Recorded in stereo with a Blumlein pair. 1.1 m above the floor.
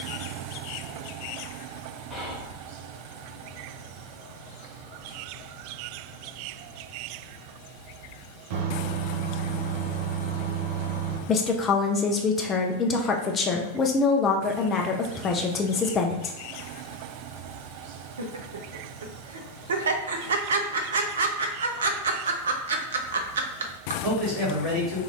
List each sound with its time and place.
2.1 s whispering: 10° left, 1.3 m
8.5 s a microwave: 50° right, 0.6 m
11.3 s a woman speaking: 20° left, 0.5 m
18.2 s laughter: 65° right, 0.6 m
24.0 s a man speaking: 25° right, 1.8 m